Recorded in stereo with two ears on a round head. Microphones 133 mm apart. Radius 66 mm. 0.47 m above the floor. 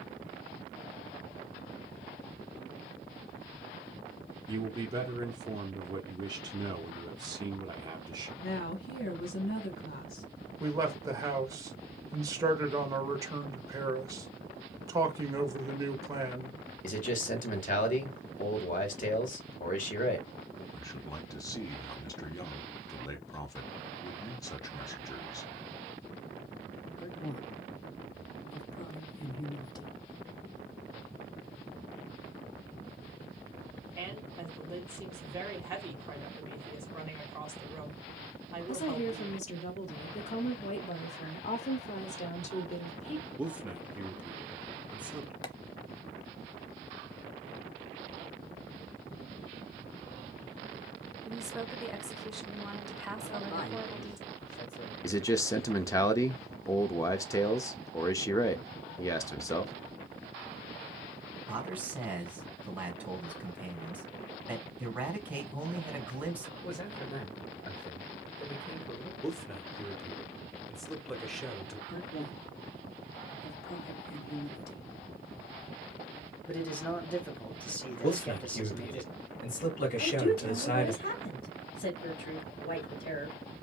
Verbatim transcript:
You will be better informed of what you wish to know when you have seen what I have to show. Now, here was another class. We left the house and started on our return to Paris, talking over the new plan. Is it just sentimentality, old wives' tales, or is she right? I should like to see how Mister Young, the late prophet, would read such messengers. Part one of Pride and Humility. And as the lid seems very heavy, cried out Prometheus, running across the room. I As I hear from Mister Doubleday, the common white butterfly often flies down to a bit of paper. Wolfman, he repeated. When you spoke of the execution, you wanted to pass over the horrible details. Is it just sentimentality, old wives' tales, or is she right? He asked himself. Father says, the lad told his companions, that Eradicate only had a glimpse. Was that for them? I think. Then we came for a Wolfman, he repeated, and slipped like a shadow to part one of Pride and Humility. But it is not difficult to see that Wolfman, he repeated, and slipped like a shadow to the side of. What has happened? Said Gertrude, white with terror.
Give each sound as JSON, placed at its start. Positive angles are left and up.
{"t": 4.5, "sound": "a man speaking", "side_deg": -30, "distance_m": 0.9}
{"t": 8.4, "sound": "a woman speaking", "side_deg": 70, "distance_m": 3.0}
{"t": 10.6, "sound": "a man speaking", "side_deg": -25, "distance_m": 1.4}
{"t": 16.8, "sound": "a man speaking", "side_deg": 55, "distance_m": 1.9}
{"t": 20.7, "sound": "a man speaking", "side_deg": 25, "distance_m": 1.1}
{"t": 27.0, "sound": "a man speaking", "side_deg": 30, "distance_m": 1.0}
{"t": 34.0, "sound": "a woman speaking", "side_deg": -20, "distance_m": 1.9}
{"t": 38.7, "sound": "a woman speaking", "side_deg": 50, "distance_m": 1.3}
{"t": 43.4, "sound": "a man speaking", "side_deg": -10, "distance_m": 0.8}
{"t": 45.4, "sound": "tapping", "side_deg": 30, "distance_m": 0.8}
{"t": 51.2, "sound": "a woman speaking", "side_deg": -5, "distance_m": 1.5}
{"t": 53.2, "sound": "a man speaking", "side_deg": 65, "distance_m": 3.0}
{"t": 55.0, "sound": "a man speaking", "side_deg": 20, "distance_m": 0.7}
{"t": 61.5, "sound": "a man speaking", "side_deg": -10, "distance_m": 2.0}
{"t": 66.6, "sound": "a man speaking", "side_deg": 30, "distance_m": 2.0}
{"t": 69.2, "sound": "a man speaking", "side_deg": 0, "distance_m": 1.0}
{"t": 71.9, "sound": "a man speaking", "side_deg": 65, "distance_m": 3.0}
{"t": 76.5, "sound": "a man speaking", "side_deg": 10, "distance_m": 1.4}
{"t": 78.0, "sound": "a man speaking", "side_deg": 60, "distance_m": 2.0}
{"t": 80.0, "sound": "a woman speaking", "side_deg": 70, "distance_m": 3.0}